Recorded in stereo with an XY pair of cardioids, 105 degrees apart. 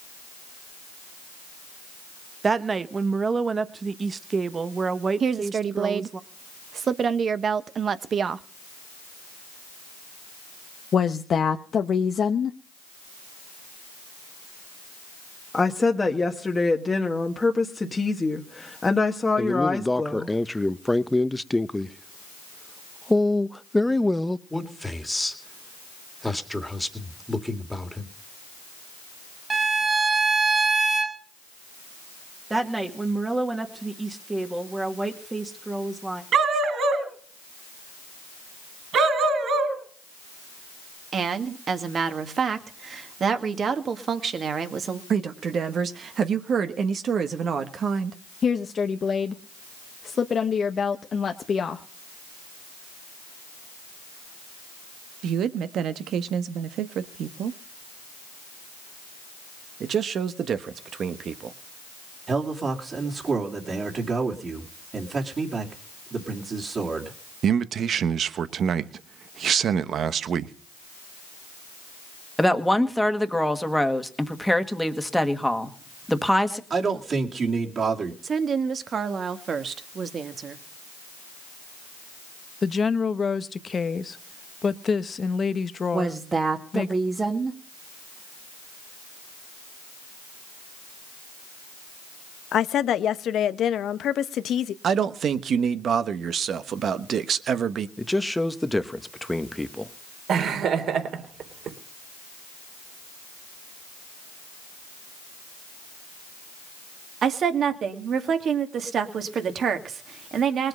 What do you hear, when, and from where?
2.4 s a woman speaking: 35° right, 0.8 m
5.2 s a woman speaking: 50° right, 0.9 m
10.9 s a woman speaking: 45° left, 0.9 m
15.5 s a woman speaking: 20° left, 1.5 m
19.4 s a man speaking: 10° left, 0.7 m
24.5 s a man speaking: 5° left, 2 m
29.5 s a violin: 30° right, 3 m
32.5 s a woman speaking: 20° right, 1.8 m
36.3 s a dog barking: 60° right, 5.5 m
41.1 s a woman speaking: 45° right, 2.0 m
45.1 s a woman speaking: 55° right, 1.3 m
48.4 s a woman speaking: 45° left, 1.0 m
55.2 s a woman speaking: 70° right, 1.2 m
59.8 s a man speaking: 55° right, 1.2 m
62.3 s a man speaking: 40° right, 3 m
67.4 s a man speaking: 60° right, 1.0 m
72.4 s a woman speaking: 5° left, 1.8 m
76.7 s a man speaking: 45° right, 3 m
78.2 s a woman speaking: 45° right, 1.4 m
82.6 s a woman speaking: 35° left, 0.9 m
85.9 s a woman speaking: 30° right, 1.8 m
92.5 s a woman speaking: 65° left, 0.9 m
94.8 s a man speaking: 60° right, 1.2 m
98.0 s a man speaking: 5° left, 1.1 m
100.3 s laughter: 65° right, 3.5 m
107.2 s a woman speaking: 55° right, 2.5 m